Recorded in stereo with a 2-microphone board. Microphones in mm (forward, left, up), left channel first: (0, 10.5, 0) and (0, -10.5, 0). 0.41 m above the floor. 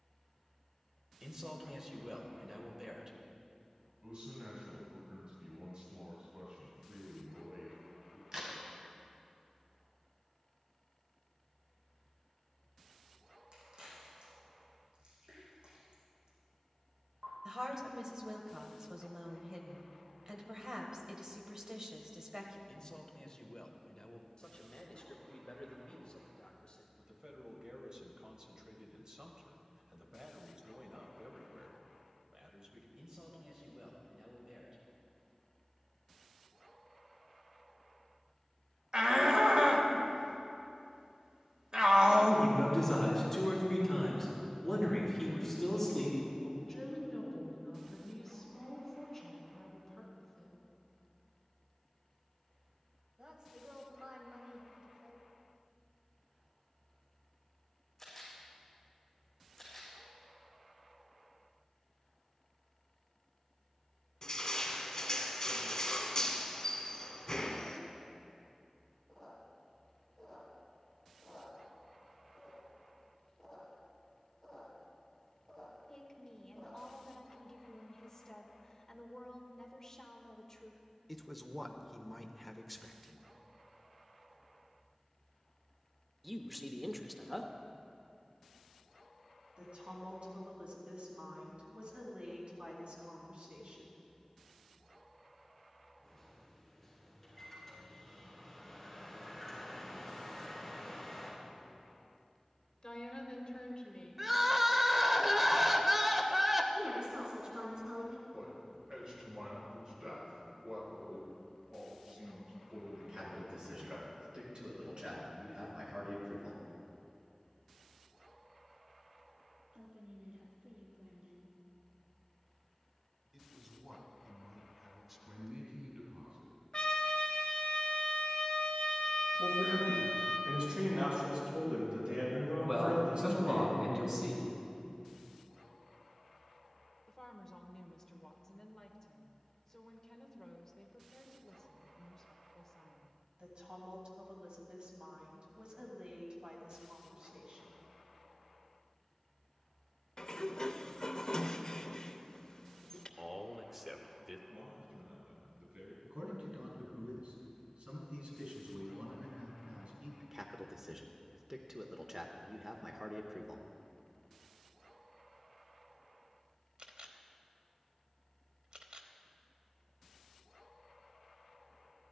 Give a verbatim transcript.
Insult me as you will, and I will bear it. It was so natural for him to be once more expression freely relayed. The heart of Missus Wilcox was alone hidden, and perhaps it is superstitious to speculate. Insult me as you will, and I will. Such a manuscript read better than me, said the doctor. With the federal garrison concentrated in Sumter and the batteries going up everywhere, matters became. Insult me as you will, and I will bear it. Ah! Ow! He rubbed his eyes two or three times, wondering if he were still asleep. A German nobleman offered me a small fortune if I would part with him. That's the gold mine money, he declared. Pick me and all that I can give you in his stead, and the world never shall know the truth. It was what he might have expected. You see the interest, huh? The tumult of Elizabeth's mind was allayed by this conversation. Diana then turned to me. Never saw such fun, Toby. But as to my uncle's death, well, it all seemed utterly capital decision. Okay. Stick to it, little chap. You have my hearty approval. Opening it up for you, Brendan. It was what he might have expected. By making a deposit. Well, for empty. And his trained nostrils told him that they had been gone well, for at least come along and you'll see. The farmers all knew Mister Watson and liked him, so when Kenneth rose, they prepared to listen in respectful summary. The tumult of Elizabeth's mind was allayed by this conversation. All except this. What has been happening? The ferry? According to Doctor Bruins, some of these fishes weigh one and a half pounds each. A capital decision. Stick to it, little chap. You have my hearty approval.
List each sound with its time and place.
1.2 s a man speaking: 25° right (ahead or behind), 1.9 m
4.0 s a man speaking: 60° right (ahead or behind), 3 m
8.3 s a crack: 30° right (ahead or behind), 3 m
13.5 s a crack: 50° right (ahead or behind), 5.5 m
17.4 s a woman speaking: 35° right (ahead or behind), 1.7 m
22.7 s a man speaking: 40° left (ahead or behind), 1.4 m
24.4 s a man speaking: 55° left (ahead or behind), 1.4 m
27.0 s a man speaking: 40° right (ahead or behind), 1.8 m
33.0 s a man speaking: 30° right (ahead or behind), 2 m
38.9 s a shout: 50° right (ahead or behind), 1.9 m
42.4 s a man speaking: 15° left (ahead or behind), 4.5 m
46.6 s a woman speaking: 10° left (ahead or behind), 4 m
53.2 s a woman speaking: 45° right (ahead or behind), 2 m
58.0 s a camera shutter: 15° left (ahead or behind), 5 m
64.2 s crushing: 30° left (ahead or behind), 1.5 m
69.1 s a squeak: 5° left (ahead or behind), 3.5 m
75.9 s a woman speaking: 25° left (ahead or behind), 1.4 m
81.1 s a man speaking: 5° left (ahead or behind), 0.9 m
86.2 s a man speaking: 5° right (ahead or behind), 0.8 m
89.6 s a woman speaking: 65° right (ahead or behind), 4 m
96.0 s a microwave: 5° left (ahead or behind), 5 m
102.8 s a woman speaking: 50° left (ahead or behind), 1.9 m
104.2 s crying: 10° right (ahead or behind), 0.8 m
106.8 s a woman speaking: 50° right (ahead or behind), 2.5 m
108.3 s a man speaking: 40° right (ahead or behind), 5.5 m
113.0 s a man speaking: 45° right (ahead or behind), 5.5 m
119.7 s a woman speaking: 75° right (ahead or behind), 5 m
123.3 s a man speaking: 10° right (ahead or behind), 1.4 m
125.2 s a man speaking: 55° right (ahead or behind), 2.5 m
126.7 s a trumpet: 45° left (ahead or behind), 2.0 m
129.4 s a man speaking: 55° right (ahead or behind), 5.5 m
132.7 s a man speaking: 25° right (ahead or behind), 4 m
137.1 s a woman speaking: 25° left (ahead or behind), 1.2 m
143.4 s a woman speaking: 55° right (ahead or behind), 3 m
150.2 s a sliding door: 35° left (ahead or behind), 0.7 m
153.2 s a man speaking: 10° right (ahead or behind), 1.1 m
154.5 s a man speaking: 80° right, 5.5 m
156.0 s a man speaking: 75° right (ahead or behind), 5 m
160.2 s a man speaking: 25° right (ahead or behind), 0.8 m
166.8 s a camera shutter: 60° right (ahead or behind), 0.9 m